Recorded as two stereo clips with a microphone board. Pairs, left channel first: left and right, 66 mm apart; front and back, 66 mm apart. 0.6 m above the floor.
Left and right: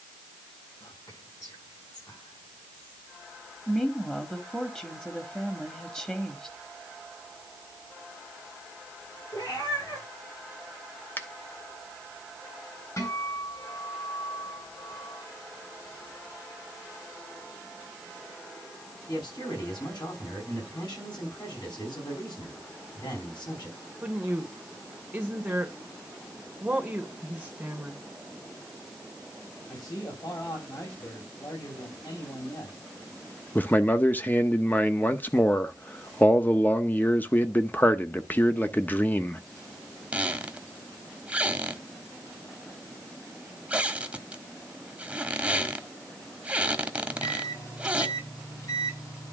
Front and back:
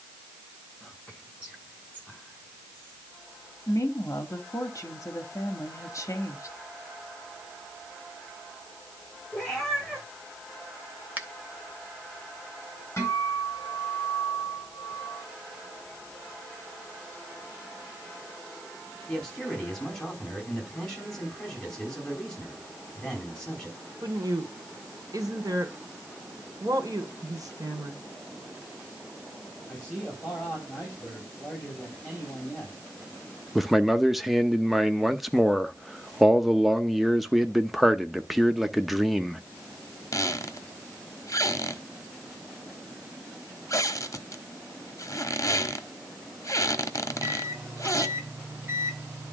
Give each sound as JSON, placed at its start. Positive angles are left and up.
{"t": 0.8, "sound": "whispering", "azimuth_deg": 70, "distance_m": 7.5}
{"t": 3.7, "sound": "a woman speaking", "azimuth_deg": 15, "distance_m": 1.3}
{"t": 9.3, "sound": "a cat meowing", "azimuth_deg": 80, "distance_m": 6.0}
{"t": 11.2, "sound": "a finger snap", "azimuth_deg": 130, "distance_m": 1.0}
{"t": 13.0, "sound": "a guitar", "azimuth_deg": 50, "distance_m": 3.5}
{"t": 19.1, "sound": "a man speaking", "azimuth_deg": 75, "distance_m": 5.5}
{"t": 24.0, "sound": "a woman speaking", "azimuth_deg": -155, "distance_m": 2.5}
{"t": 29.7, "sound": "a man speaking", "azimuth_deg": 75, "distance_m": 4.0}
{"t": 33.5, "sound": "a man speaking", "azimuth_deg": 95, "distance_m": 0.7}
{"t": 40.1, "sound": "a squeak", "azimuth_deg": -20, "distance_m": 1.0}
{"t": 47.1, "sound": "a microwave", "azimuth_deg": 125, "distance_m": 3.0}